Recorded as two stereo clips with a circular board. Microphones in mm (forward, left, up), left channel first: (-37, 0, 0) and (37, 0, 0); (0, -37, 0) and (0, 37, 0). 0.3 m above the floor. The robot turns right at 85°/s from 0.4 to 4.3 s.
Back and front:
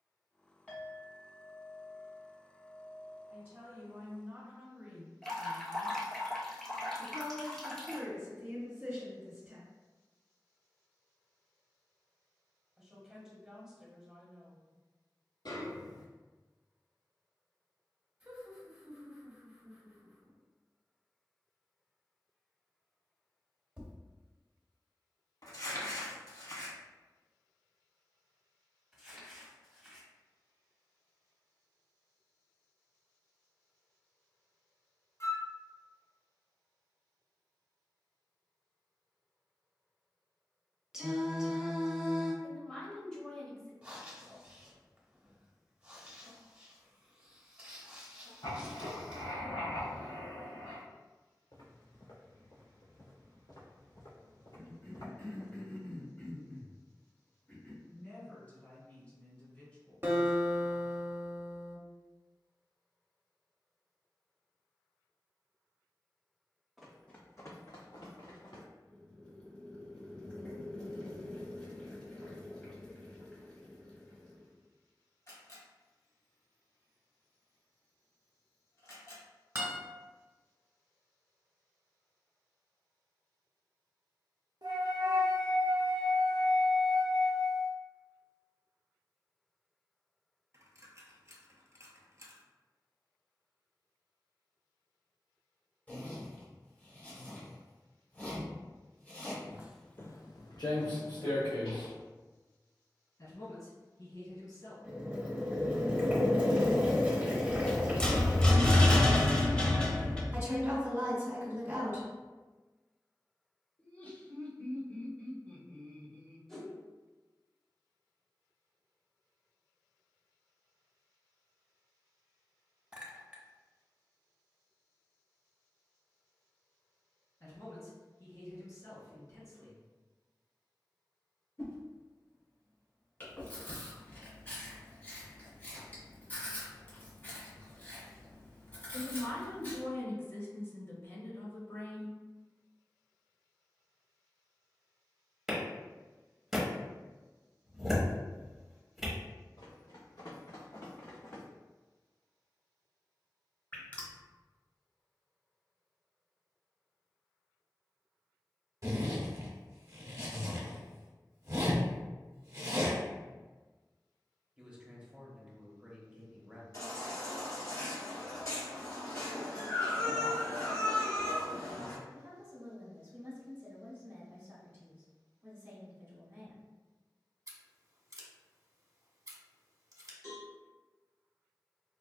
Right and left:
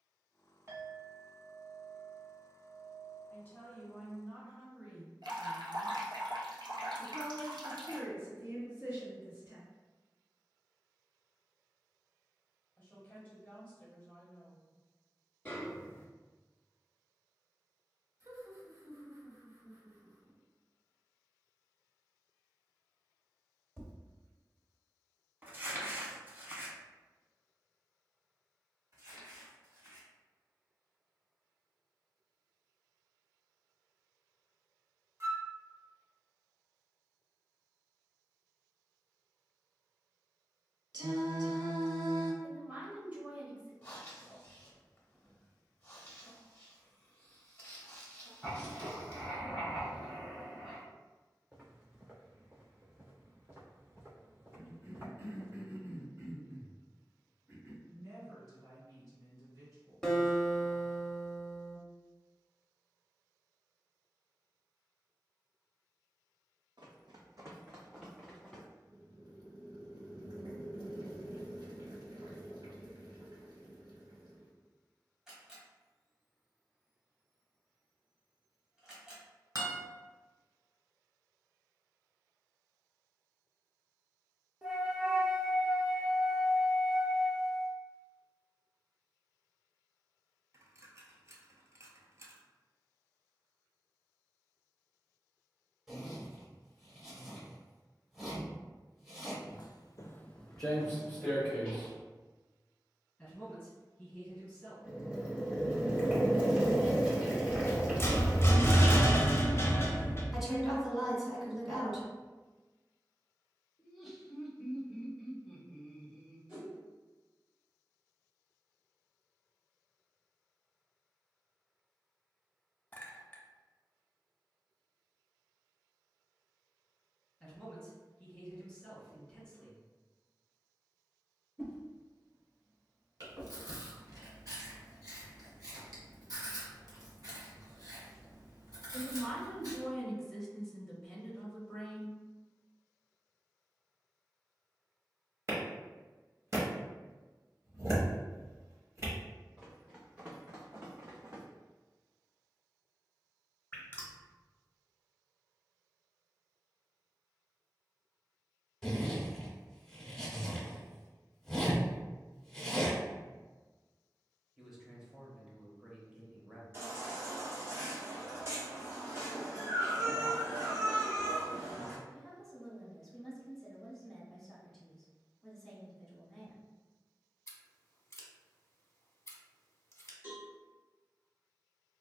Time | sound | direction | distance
0.7 | a clink | 110° left | 1.2 m
3.3 | a woman speaking | 50° right | 1.6 m
5.2 | dripping | 100° left | 0.9 m
7.0 | a woman speaking | 40° left | 1.8 m
12.8 | a woman speaking | 65° right | 1.1 m
15.4 | a snare drum | 160° right | 1.0 m
18.2 | laughter | 65° left | 1.7 m
23.8 | tapping | 35° right | 1.5 m
25.4 | crumpling | 150° left | 0.8 m
28.9 | crumpling | 85° left | 1.7 m
35.2 | a flute | 140° left | 0.6 m
40.9 | singing | 85° left | 0.6 m
42.4 | a woman speaking | 110° left | 1.2 m
43.8 | breathing | 60° right | 0.8 m
48.4 | writing | 175° left | 1.9 m
51.5 | footsteps | 165° left | 1.5 m
54.5 | a cough | 115° left | 1.5 m
57.9 | a woman speaking | 125° left | 1.9 m
60.0 | a guitar | 15° right | 0.8 m
66.8 | running footsteps | 85° left | 1.1 m
68.8 | boiling | 105° left | 1.5 m
75.3 | a camera shutter | 170° left | 1.7 m
79.5 | a guitar | 55° left | 1.5 m
84.6 | a flute | 15° left | 0.7 m
90.5 | a dropped coin | 45° left | 0.6 m
95.9 | a zipper | 165° left | 1.3 m
99.4 | footsteps | 55° right | 0.8 m
103.2 | a man speaking | 170° right | 1.7 m
104.8 | boiling | 45° left | 1.3 m
107.5 | a rattle | 115° right | 0.7 m
110.3 | a woman speaking | 10° left | 1.3 m
113.8 | laughter | 170° left | 0.9 m
116.5 | a whoosh | 105° left | 1.2 m
122.9 | a clink | 55° right | 0.5 m
127.4 | a man speaking | 170° right | 1.8 m
131.6 | a whoosh | 140° left | 1.8 m
133.2 | chewing | 120° left | 1.6 m
138.9 | a woman speaking | 175° right | 1.0 m
145.5 | a clap | 85° left | 1.1 m
149.6 | running footsteps | 175° left | 1.6 m
153.7 | dripping | 130° right | 0.7 m
158.8 | a zipper | 10° right | 0.9 m
164.6 | a man speaking | 30° left | 0.9 m
166.7 | a baby crying | 145° left | 1.8 m
172.1 | a woman speaking | 5° right | 0.9 m
177.5 | scissors | 40° right | 0.7 m
180.2 | a cowbell | 145° left | 1.6 m